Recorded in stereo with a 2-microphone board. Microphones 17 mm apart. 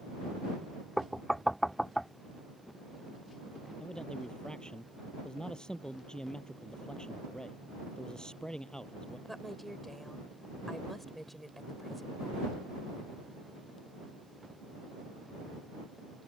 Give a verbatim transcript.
Evidently refraction was not a simple geometrical deflection of the ray. There was a spreading out as well. But my dear Dale, I must mention it at the present moment.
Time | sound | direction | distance
1.0 | knocking | 10° left (ahead or behind) | ?
3.8 | a man speaking | 45° left (ahead or behind) | ?
9.3 | a woman speaking | 10° left (ahead or behind) | ?